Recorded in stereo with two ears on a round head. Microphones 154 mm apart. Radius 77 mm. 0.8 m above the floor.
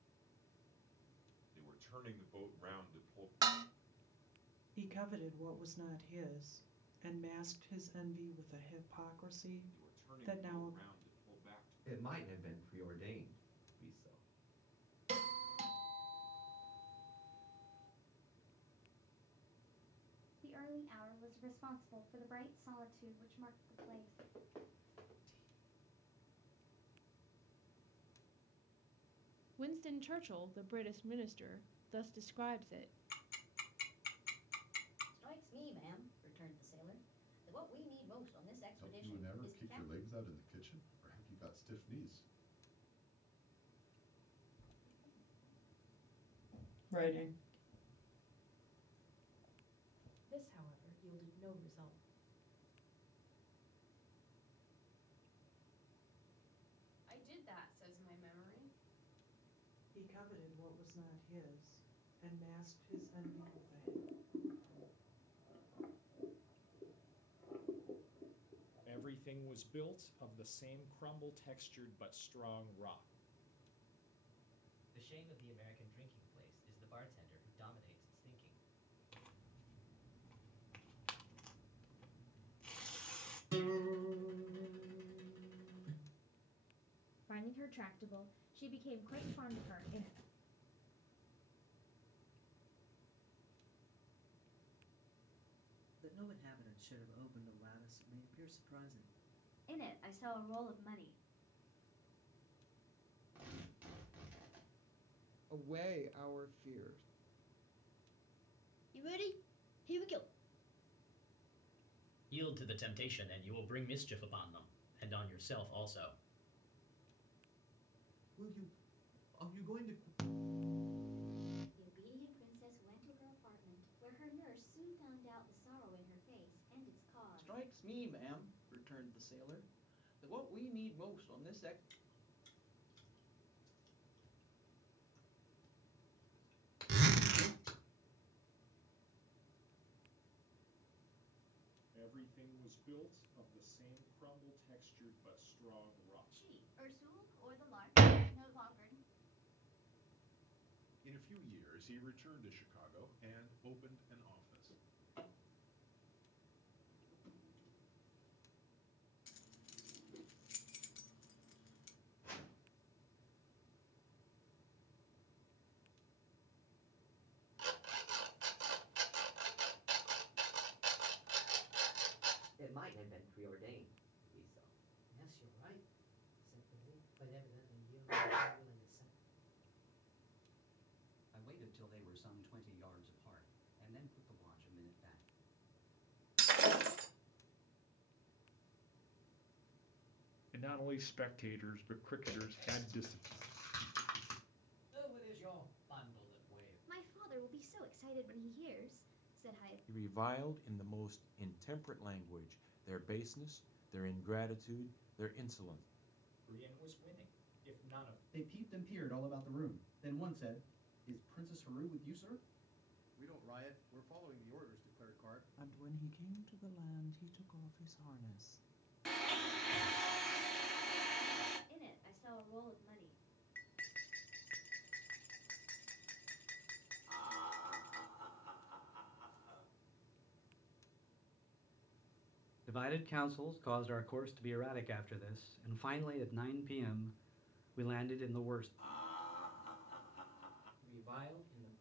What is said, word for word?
They were turning the boat round to pull. He coveted what was not his, and masked his envy with a hypocrisy that now around to pull back. It might have been preordained to be so. The early hour was responsible for the bright solitude which marked the place. Winston Churchill, the British minister, thus describes it. Strikes me, ma'am, returned the sailor, that what we need most on this expedition Help you and is kick your legs out in the kitchen, or have you got stiff knees? Writing. This, however, yielded no result. I did that, says my memory. He coveted what was not his, and masked his envy with a Everything was built of the same crumble-textured but strong rock. The shame of the American drinking place is the bartender who dominates its thinking. Finding her tractable, she became quite fond of her in it. That no inhabitant should have opened a lattice may appear surprising. In it, I saw a roll of money. Away our fears. You ready? Here we go. Yield to the temptation, and you will bring mischief upon them, and on yourself also. Will you... Are you going to... The obedient princess went to her apartment, where her nurse soon found out the sorrow in her face and its cause. Strikes me, ma'am, returned the sailor, that what we need most on this ex... Everything was built of the same crumble-textured but strong rock. She, Ursule, or the lark, no longer... In a few years, he returned to Chicago and opened an office. It might have been preordained to be so. Yes, you're right, said Billy, but evidently yielded a willing assent. I waited till they were some twenty yards apart, and then put the watch a minute back. And not only spectators, but cricketers had disappeared. Oh, it is your bundle that waves. My father will be so excited when he hears, said Hyde. He reviled in the most intemperate language their baseness, their ingratitude, their insolence. Brienne was winning, if none of... They peeped and peered all about the room. Then one said, "Is Princess Haru with you, sir?" "We don't riot. We're following the orders," declared Cart. And when he came to the land, he took off his harness. In it, I saw a roll of money. Divided counsels caused our course to be erratic after this, and finally at nine p m we landed in the worst. Reviled in the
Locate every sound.
1.6 s a man speaking: 15° right (ahead or behind), 3.5 m
3.4 s dishes clattering: 25° right (ahead or behind), 0.7 m
4.8 s a woman speaking: 45° right (ahead or behind), 1.3 m
9.7 s a man speaking: 10° right (ahead or behind), 5.5 m
11.8 s a man speaking: 5° left (ahead or behind), 3.5 m
15.1 s a doorbell: 40° right (ahead or behind), 1.0 m
20.4 s a woman speaking: 10° right (ahead or behind), 1.3 m
23.8 s running footsteps: 15° left (ahead or behind), 4 m; by 25.2 s 10° left (ahead or behind), 4.5 m
25.3 s whispering: 30° left (ahead or behind), 3 m
29.6 s a woman speaking: 40° right (ahead or behind), 0.5 m
33.1 s ticking: 55° left (ahead or behind), 1.3 m
35.1 s a woman speaking: 10° left (ahead or behind), 4 m
38.8 s a man speaking: centre (ahead or behind), 4 m
44.6 s writing: 45° left (ahead or behind), 1.1 m
50.3 s a woman speaking: centre (ahead or behind), 3.5 m
57.1 s a woman speaking: 5° left (ahead or behind), 5.5 m
59.9 s a woman speaking: 15° left (ahead or behind), 3 m
62.9 s boiling: 10° left (ahead or behind), 1.3 m
68.9 s a man speaking: 50° left (ahead or behind), 0.6 m
74.9 s a man speaking: centre (ahead or behind), 4.5 m
79.1 s tearing paper: 5° left (ahead or behind), 0.9 m
83.5 s a guitar: 15° right (ahead or behind), 4 m
87.3 s a woman speaking: 45° left (ahead or behind), 0.9 m
89.1 s tearing paper: 5° left (ahead or behind), 4 m
96.0 s a man speaking: 60° right (ahead or behind), 1.2 m
99.7 s a woman speaking: 15° left (ahead or behind), 1.9 m
103.3 s tearing paper: 10° right (ahead or behind), 2.5 m
105.5 s a woman speaking: 35° right (ahead or behind), 0.7 m
108.9 s a child speaking: 40° left (ahead or behind), 0.8 m
112.3 s a man speaking: 50° left (ahead or behind), 1.5 m
118.4 s a man speaking: 35° right (ahead or behind), 2.5 m
120.2 s a microwave: centre (ahead or behind), 0.7 m
121.8 s a woman speaking: 15° left (ahead or behind), 3 m
127.4 s a woman speaking: 5° left (ahead or behind), 2 m
131.9 s chewing: 25° left (ahead or behind), 2.5 m
136.9 s a zipper: 65° right (ahead or behind), 0.9 m
141.9 s a man speaking: 10° right (ahead or behind), 5.5 m
146.3 s a woman speaking: 10° left (ahead or behind), 5.5 m
148.0 s a door slam: 45° right (ahead or behind), 0.6 m
151.0 s a man speaking: 35° right (ahead or behind), 1.7 m
154.7 s a drawer: 15° left (ahead or behind), 4.5 m
159.3 s keys jangling: 85° left, 0.8 m
162.2 s a whoosh: 10° left (ahead or behind), 2.5 m
167.6 s an alarm clock: 80° right, 1.4 m
172.6 s a man speaking: 20° right (ahead or behind), 2.5 m
175.1 s a man speaking: 10° right (ahead or behind), 3.5 m
178.1 s a dog barking: 10° left (ahead or behind), 3 m
181.3 s a man speaking: centre (ahead or behind), 4.5 m
186.4 s breaking glass: 55° right (ahead or behind), 1.2 m
190.5 s a man speaking: 55° left (ahead or behind), 0.9 m
192.2 s tearing paper: 20° left (ahead or behind), 1.9 m
194.9 s a man speaking: 25° left (ahead or behind), 2.5 m
196.9 s a woman speaking: 70° right (ahead or behind), 1.2 m
199.9 s a man speaking: 20° left (ahead or behind), 0.6 m
206.5 s a man speaking: 40° right (ahead or behind), 1.9 m
208.3 s a man speaking: 5° left (ahead or behind), 4 m
213.2 s a man speaking: 20° right (ahead or behind), 1.5 m
215.6 s a woman speaking: 20° left (ahead or behind), 0.7 m
219.1 s a blender: centre (ahead or behind), 1.8 m
221.7 s a woman speaking: 20° left (ahead or behind), 3.5 m
223.6 s cutlery clinking: 10° left (ahead or behind), 0.5 m
227.1 s laughter: 15° right (ahead or behind), 3 m
232.7 s a man speaking: 10° left (ahead or behind), 0.9 m
238.8 s laughter: 35° left (ahead or behind), 1.3 m
240.8 s a man speaking: 20° right (ahead or behind), 3 m